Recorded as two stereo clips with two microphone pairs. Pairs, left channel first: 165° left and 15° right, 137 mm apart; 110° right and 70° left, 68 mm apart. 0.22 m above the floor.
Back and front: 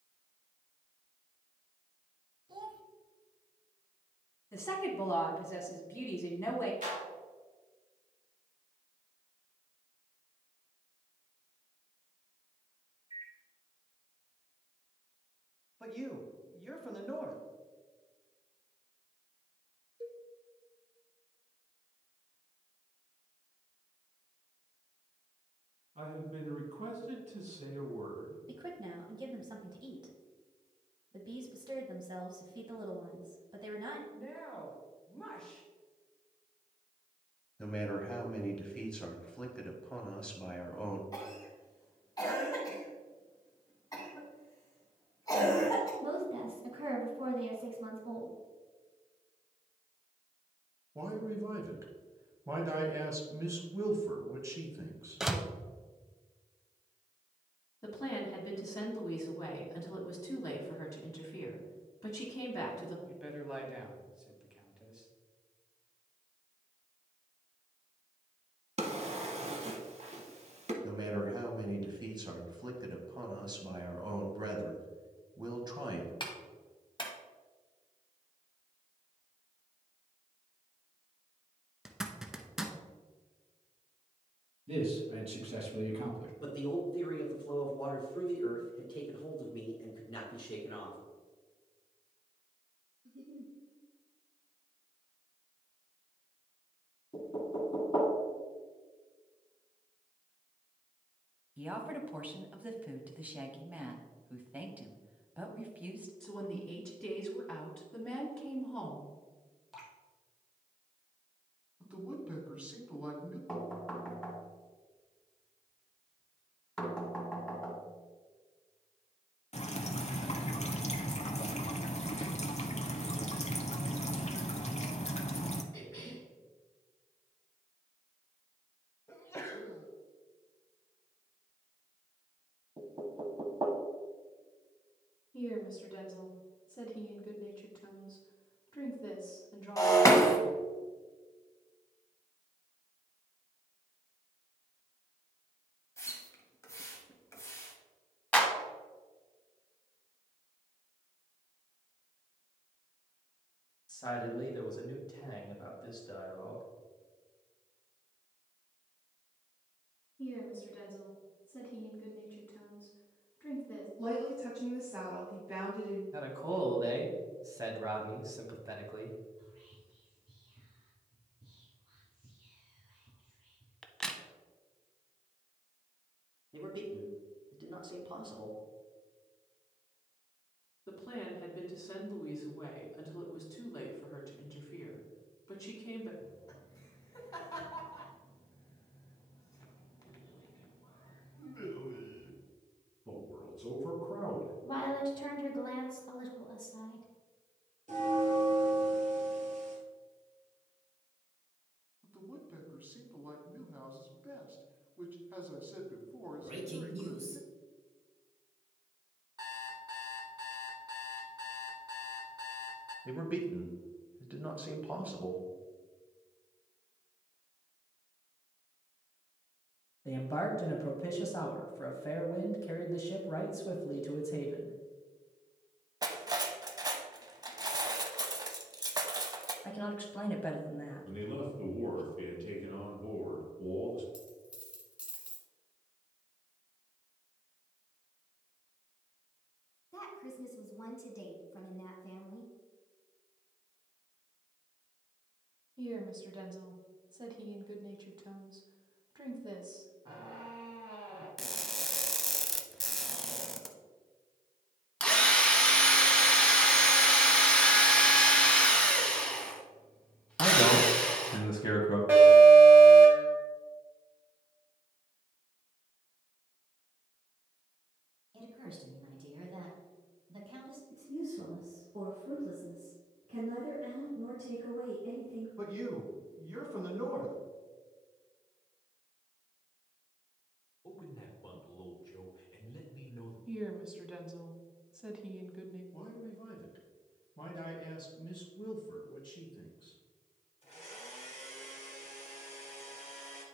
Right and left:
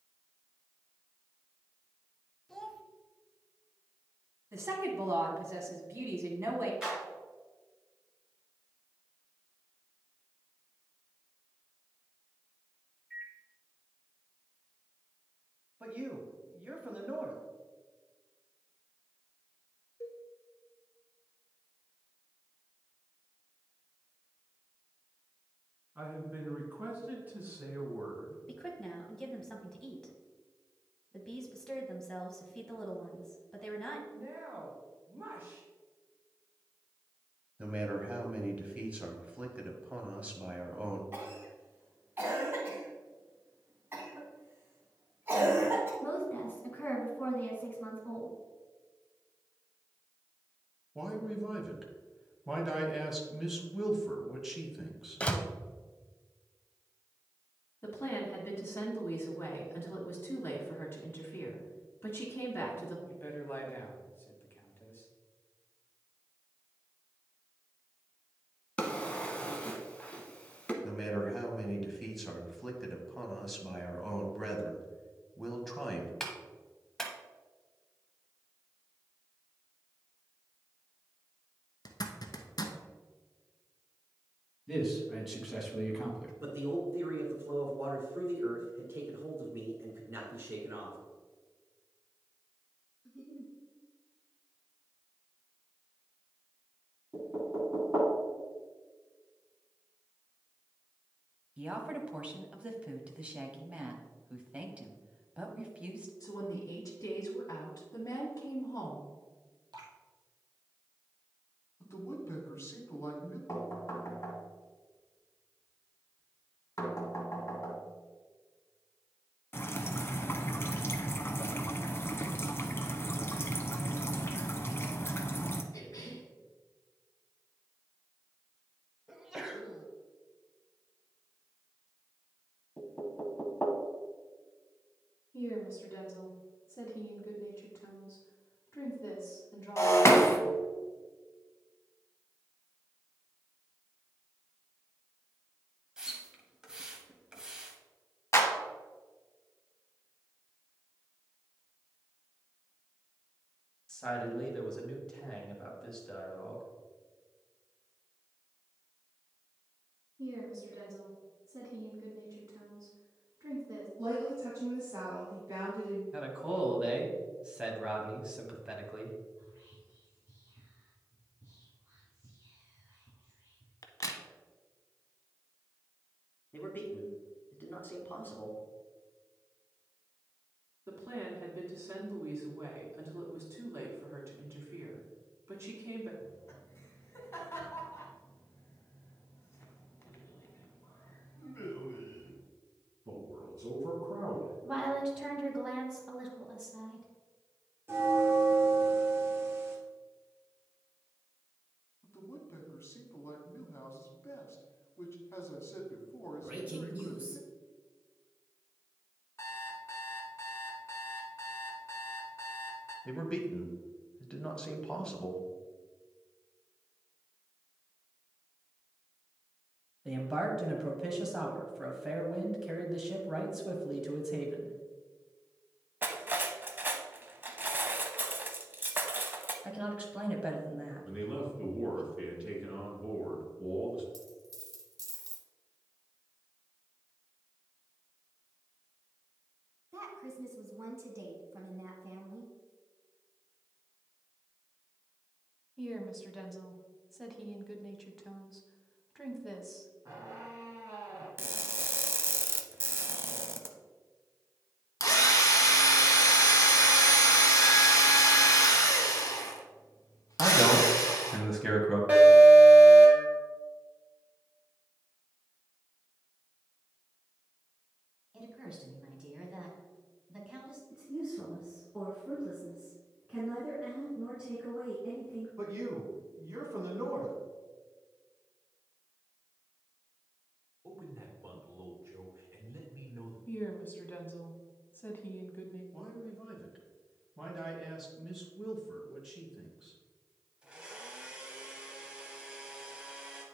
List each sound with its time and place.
2.5 s a child speaking: 35° right, 0.6 m
4.5 s a woman speaking: 100° left, 1.4 m
6.8 s a clap: 10° right, 3 m
13.1 s a microwave: 160° left, 1.7 m
15.8 s a man speaking: 75° left, 1.0 m
20.0 s a cowbell: 70° right, 1.4 m
25.9 s a man speaking: 10° left, 2.5 m
28.5 s a woman speaking: 35° right, 1.2 m
34.1 s a woman speaking: 80° left, 1.3 m
37.6 s a man speaking: 90° left, 1.1 m
41.1 s a cough: 110° left, 2 m
46.0 s a woman speaking: 50° right, 2.5 m
51.0 s a man speaking: 10° right, 1.2 m
55.2 s a door slam: 90° right, 0.6 m
57.8 s a woman speaking: 140° right, 1.7 m
63.0 s a man speaking: 95° right, 1.5 m
68.8 s a drawer: 45° right, 0.9 m
70.8 s a man speaking: 25° right, 1.3 m
76.2 s a clap: 170° left, 1.1 m
81.8 s a zipper: 100° right, 0.8 m
84.7 s a man speaking: 20° right, 2.0 m
86.4 s a man speaking: 110° left, 2.5 m
93.0 s a giggle: 25° right, 1.4 m
97.1 s knocking: 120° left, 2 m
101.6 s a woman speaking: 35° left, 0.9 m
106.2 s a woman speaking: 120° right, 1.4 m
109.7 s dripping: 70° left, 1.5 m
111.8 s a man speaking: 95° right, 1.6 m
113.5 s knocking: 115° right, 1.6 m
119.5 s dripping: 160° right, 0.6 m
125.7 s a cough: 135° right, 1.7 m
129.1 s a sneeze: 140° left, 1.0 m
132.8 s knocking: 50° right, 0.8 m
135.3 s a woman speaking: 150° right, 1.9 m
139.8 s breaking glass: 135° right, 1.0 m
146.0 s a splash: 135° left, 1.1 m
148.3 s a clap: 120° right, 1.3 m
153.9 s a man speaking: straight behind, 1.7 m
160.2 s a woman speaking: 90° left, 2.5 m
164.0 s a woman speaking: 35° left, 1.9 m
166.1 s a man speaking: 5° left, 1.2 m
169.4 s whispering: 25° left, 1.6 m
173.8 s a crack: 110° right, 0.6 m
176.5 s a man speaking: 60° right, 1.5 m
180.9 s a woman speaking: 105° left, 2.5 m
186.2 s laughter: 140° right, 2.5 m
193.1 s a man speaking: 70° left, 2 m
194.6 s a woman speaking: 135° left, 1.3 m
197.9 s a bell: 15° left, 1.4 m
202.0 s a man speaking: 85° right, 1.4 m
206.4 s a man speaking: 5° left, 3 m
209.4 s an alarm clock: 70° right, 1.4 m
213.1 s a man speaking: 65° right, 1.0 m
220.1 s a man speaking: 145° left, 1.0 m
226.0 s cutlery clinking: 25° left, 0.7 m
229.6 s a woman speaking: 105° left, 1.1 m
231.0 s a man speaking: 5° right, 2.5 m
234.1 s a dropped coin: 65° left, 1.0 m
239.9 s a woman speaking: 100° left, 1.7 m
245.8 s a woman speaking: 25° right, 1.1 m
250.1 s a squeak: 35° left, 2 m
251.4 s crushing: 75° left, 0.6 m
255.0 s a drill: 115° right, 1.0 m
260.4 s a man speaking: 160° left, 1.0 m
262.1 s an alarm: 40° left, 1.9 m
268.3 s a woman speaking: straight ahead, 1.3 m
270.9 s a woman speaking: 5° right, 2 m
275.6 s a man speaking: 40° left, 2.5 m
280.8 s a man speaking: 110° left, 2.5 m
283.5 s a woman speaking: 95° right, 1.1 m
285.9 s a man speaking: 145° left, 1.3 m
290.6 s a blender: 140° left, 2 m